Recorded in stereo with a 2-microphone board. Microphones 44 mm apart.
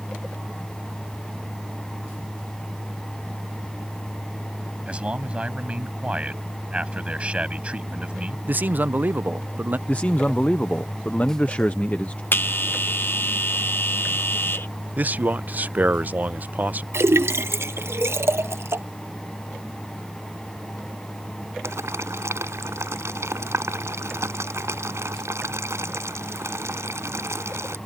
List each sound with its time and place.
4.9 s a man speaking: 25° right (ahead or behind)
8.5 s a man speaking: 45° right (ahead or behind)
9.9 s a man speaking: 30° left (ahead or behind)
12.3 s a bell: 55° left (ahead or behind)
15.0 s a man speaking: 40° right (ahead or behind)
16.9 s a splash: 70° right (ahead or behind)
21.6 s boiling: 85° right